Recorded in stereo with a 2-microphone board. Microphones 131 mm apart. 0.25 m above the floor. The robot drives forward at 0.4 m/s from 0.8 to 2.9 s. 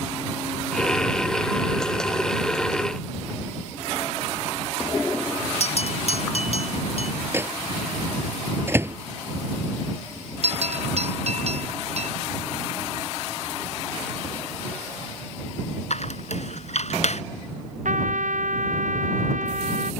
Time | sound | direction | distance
5.6 | a bell | 55° left (ahead or behind) | ?
7.3 | a microwave | 20° right (ahead or behind) | ?
10.4 | a bell | 55° right (ahead or behind) | ?
15.9 | a squeak | 65° left (ahead or behind) | ?
17.9 | a trumpet | 85° right | ?